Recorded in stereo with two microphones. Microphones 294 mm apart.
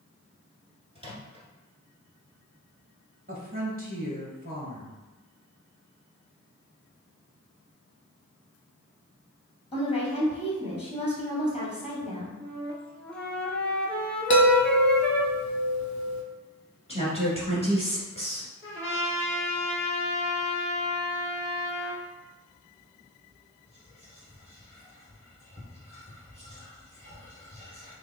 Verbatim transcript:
A frontier farm. On the right-hand pavement, she must be almost out of sight now. Chapter twenty-six.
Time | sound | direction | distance
0.9 | a microwave | 20° right (ahead or behind) | 1.2 m
3.3 | a woman speaking | 30° right (ahead or behind) | 1.3 m
9.7 | a woman speaking | 20° left (ahead or behind) | 1.9 m
12.4 | a flute | 5° left (ahead or behind) | 0.7 m
14.3 | a chime | 70° left (ahead or behind) | 0.9 m
16.9 | a woman speaking | 20° left (ahead or behind) | 1.8 m
18.6 | a trumpet | 45° left (ahead or behind) | 1.4 m
23.7 | whispering | 20° left (ahead or behind) | 1.9 m